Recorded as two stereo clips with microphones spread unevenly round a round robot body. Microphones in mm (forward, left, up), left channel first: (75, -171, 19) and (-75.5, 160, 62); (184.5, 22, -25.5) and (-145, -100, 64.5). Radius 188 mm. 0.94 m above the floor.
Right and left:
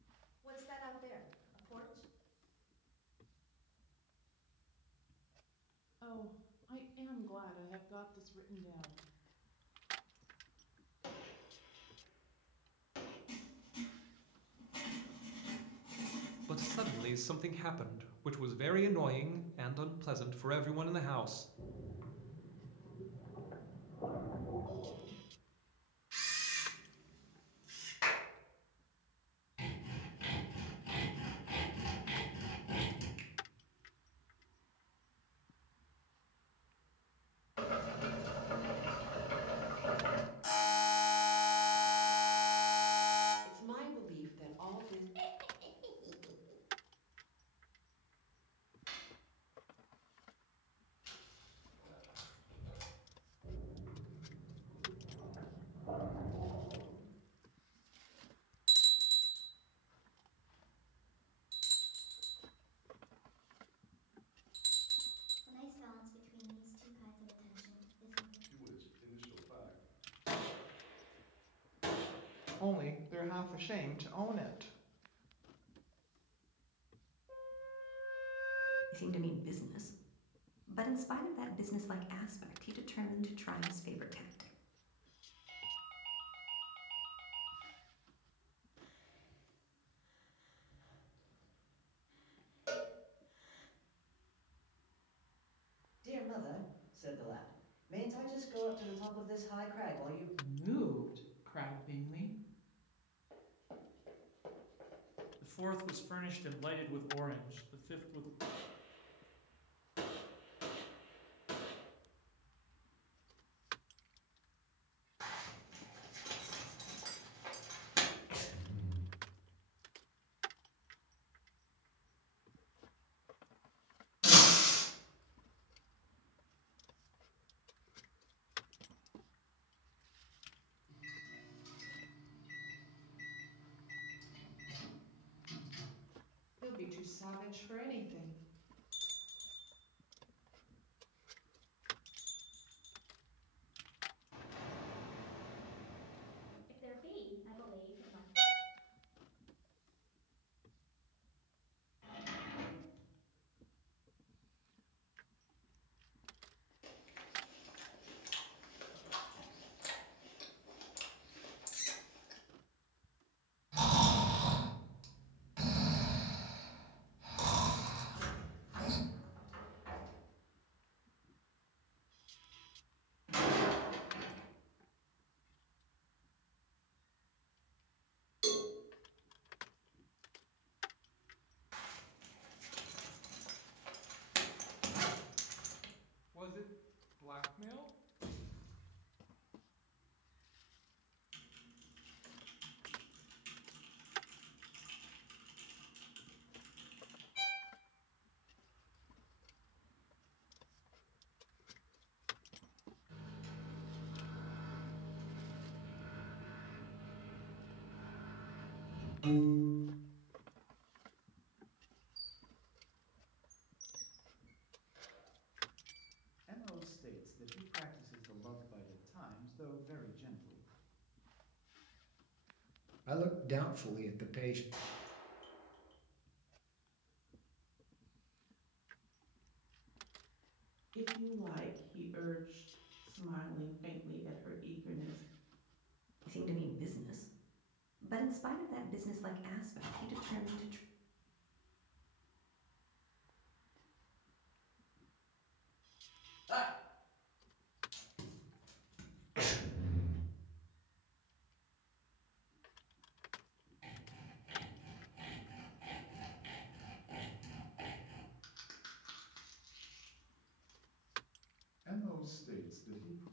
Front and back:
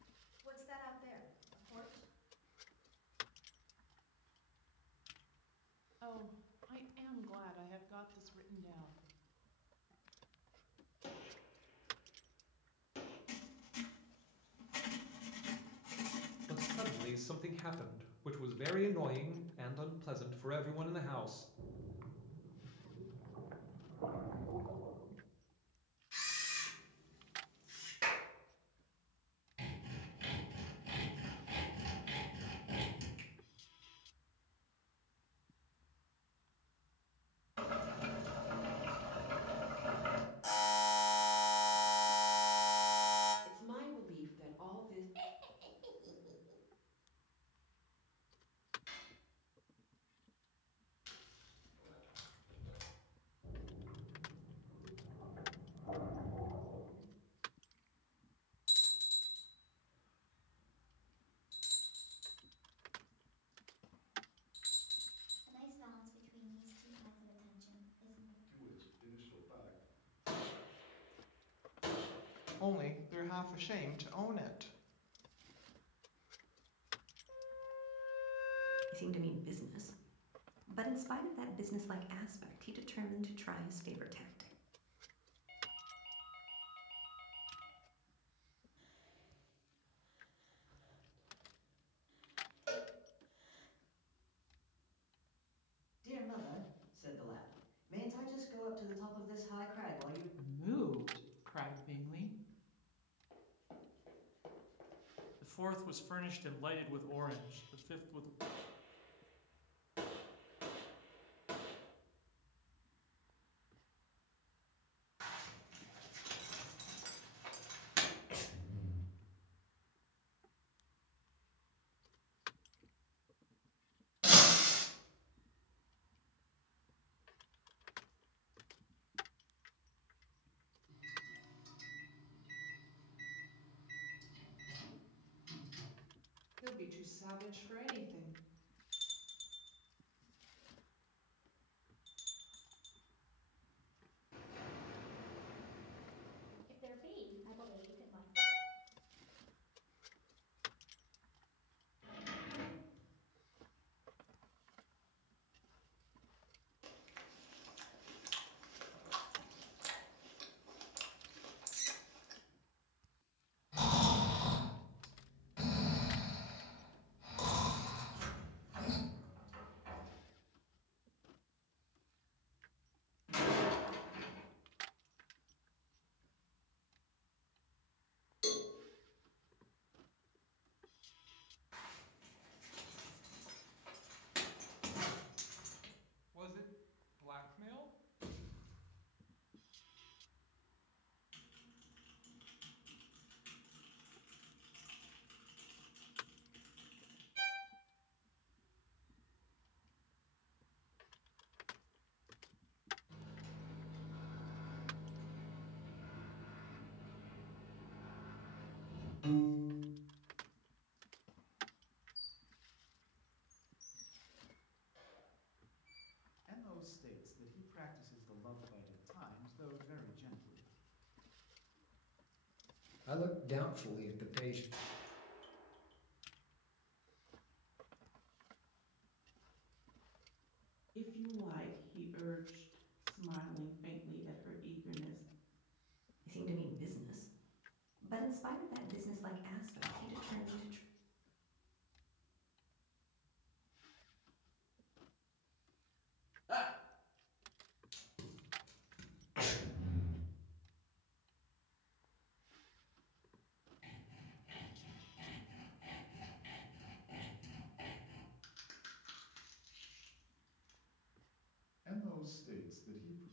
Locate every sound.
0.4 s a woman speaking: 15° left, 1.3 m
6.0 s a woman speaking: 135° right, 0.6 m
11.0 s a gunshot: 60° right, 0.7 m
13.3 s writing: 15° left, 0.5 m
16.5 s a man speaking: 90° left, 0.5 m
21.6 s a splash: 125° right, 0.5 m
26.1 s a camera shutter: 60° left, 1.5 m
28.0 s a clap: 90° right, 1.0 m
29.6 s sawing: 110° right, 2.0 m
33.2 s a finger snap: 120° left, 1.1 m
37.6 s boiling: 95° right, 1.8 m
40.4 s a buzzer: 50° right, 1.2 m
43.5 s a woman speaking: 105° left, 1.3 m
45.1 s laughter: 165° left, 0.8 m
48.9 s cutlery clinking: 85° left, 0.9 m
51.1 s chewing: 25° right, 1.1 m
53.4 s a splash: 60° left, 2.5 m
58.7 s a bell: 90° left, 1.6 m
65.5 s a woman speaking: 160° right, 1.3 m
68.5 s a man speaking: 40° left, 2 m
70.3 s a gunshot: 50° left, 2 m
72.6 s a woman speaking: 25° left, 0.6 m
77.3 s a flute: 30° left, 0.6 m
78.9 s a woman speaking: 105° right, 0.7 m
85.5 s a ringtone: 90° left, 0.6 m
88.8 s whispering: 80° right, 1.2 m
92.7 s a cowbell: 160° right, 1.2 m
96.0 s a man speaking: 45° left, 2.5 m
100.4 s a woman speaking: 10° right, 0.6 m
103.3 s running footsteps: 35° left, 2.5 m; by 105.3 s 15° left, 1.5 m
105.4 s a man speaking: 10° right, 0.6 m
108.4 s a gunshot: 65° right, 1.2 m
115.2 s a zipper: 175° right, 0.7 m
118.3 s breathing: 50° right, 0.7 m
124.2 s breaking glass: 95° right, 0.8 m
130.9 s a microwave: 95° right, 2.5 m
136.6 s a woman speaking: 150° right, 1.5 m
138.9 s a bell: 65° right, 1.1 m
144.3 s an explosion: 40° right, 0.8 m
146.7 s a woman speaking: 75° right, 0.8 m
148.3 s a violin: 70° left, 0.6 m
152.0 s a drawer: 40° right, 0.9 m
156.8 s chewing: 135° right, 0.6 m
163.7 s snoring: 85° left, 1.8 m
168.0 s a cupboard door: 150° right, 2 m
173.3 s a door slam: 65° left, 1.3 m
178.4 s a cowbell: 80° left, 1.6 m
181.7 s a zipper: 115° left, 0.8 m
186.3 s a man speaking: 150° right, 0.8 m
188.2 s a pop: 155° right, 0.6 m
191.3 s typing on a keyboard: 65° left, 0.9 m
197.3 s a violin: 105° right, 2 m
203.1 s a microwave: 80° left, 2 m
209.2 s a piano: 85° left, 1.6 m
212.2 s a squeak: 100° left, 1.6 m
216.5 s a man speaking: 20° left, 0.8 m
223.1 s a man speaking: 50° left, 0.7 m
224.7 s a gunshot: 150° right, 1.6 m
230.9 s a woman speaking: 70° left, 1.1 m
236.3 s a woman speaking: 160° left, 0.7 m
239.8 s a zipper: 65° left, 2 m
246.5 s a shout: 65° right, 0.9 m
247.9 s tape being pulled: 25° right, 1.0 m
249.4 s breathing: 50° left, 1.2 m
253.8 s sawing: 90° left, 1.9 m
258.4 s a crack: 5° right, 0.8 m
261.9 s a man speaking: 25° right, 1.2 m